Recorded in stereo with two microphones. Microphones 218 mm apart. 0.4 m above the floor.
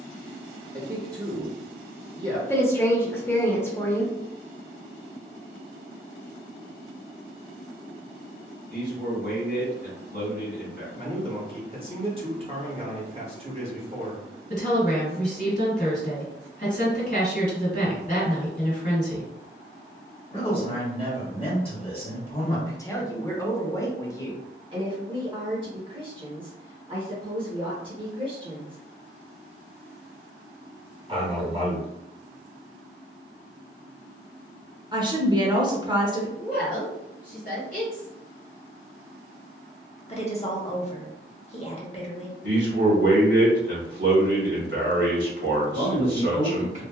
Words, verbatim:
I think too. Yeah. Been a strange experience for you. These were weighted and floated in barrels. I knew the monkey had seen the two Tarmangani pass two days before. The telegram, received on Thursday, had sent the cashier to the bank that night in a frenzy. Rose and I never meant to listen, but I tell you, we're overweight with you. And if we are to be Christians, I suppose we ought to be Christians. Anormal. I shouldn't be at all surprised if... Well, she said, it's... But it is all over, he added bitterly. These were weighted and floated in various parts in such a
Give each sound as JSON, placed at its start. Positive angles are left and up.
{"t": 0.7, "sound": "a man speaking", "side_deg": -15, "distance_m": 0.8}
{"t": 2.5, "sound": "a woman speaking", "side_deg": 10, "distance_m": 0.8}
{"t": 8.7, "sound": "a man speaking", "side_deg": -45, "distance_m": 2.0}
{"t": 11.0, "sound": "a man speaking", "side_deg": -25, "distance_m": 1.1}
{"t": 14.5, "sound": "a woman speaking", "side_deg": 35, "distance_m": 1.8}
{"t": 20.3, "sound": "a man speaking", "side_deg": 25, "distance_m": 1.7}
{"t": 22.7, "sound": "a man speaking", "side_deg": 15, "distance_m": 0.8}
{"t": 24.7, "sound": "a woman speaking", "side_deg": -25, "distance_m": 0.9}
{"t": 31.1, "sound": "a man speaking", "side_deg": -25, "distance_m": 1.0}
{"t": 34.9, "sound": "a woman speaking", "side_deg": -20, "distance_m": 0.8}
{"t": 36.4, "sound": "a woman speaking", "side_deg": 40, "distance_m": 1.7}
{"t": 40.1, "sound": "a woman speaking", "side_deg": 30, "distance_m": 0.9}
{"t": 42.4, "sound": "a man speaking", "side_deg": -55, "distance_m": 1.8}
{"t": 45.7, "sound": "a man speaking", "side_deg": -35, "distance_m": 1.7}